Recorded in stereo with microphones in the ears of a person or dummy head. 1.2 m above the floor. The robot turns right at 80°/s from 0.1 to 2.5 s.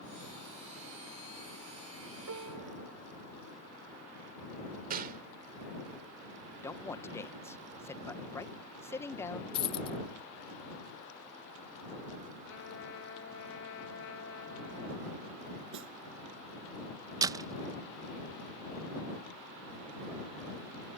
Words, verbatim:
Don't want to dance, said Button Bright, sitting down.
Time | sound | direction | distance
2.3 | a piano | 75° right (ahead or behind) | ?
4.9 | a gunshot | 50° right (ahead or behind) | ?
6.6 | a man speaking | 15° left (ahead or behind) | ?
9.5 | a dropped coin | 30° left (ahead or behind) | ?
12.5 | a trumpet | 70° left (ahead or behind) | ?
15.7 | a snare drum | 65° right (ahead or behind) | ?
17.2 | a door slam | 20° right (ahead or behind) | ?